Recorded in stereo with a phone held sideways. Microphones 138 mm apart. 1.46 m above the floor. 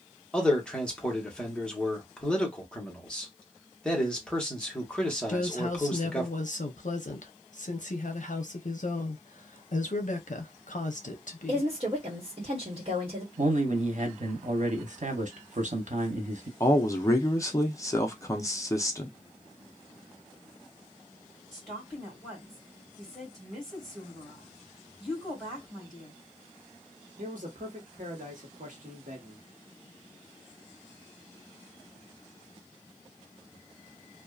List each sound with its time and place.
0.3 s a man speaking: 5° left (ahead or behind), 1.3 m
5.3 s a woman speaking: 65° left (ahead or behind), 0.7 m
11.5 s a woman speaking: 40° right (ahead or behind), 1.3 m
13.4 s a man speaking: 65° right (ahead or behind), 0.8 m
16.6 s a man speaking: 25° left (ahead or behind), 0.6 m
21.5 s a woman speaking: 5° right (ahead or behind), 1.8 m
27.2 s a man speaking: 70° right (ahead or behind), 1.0 m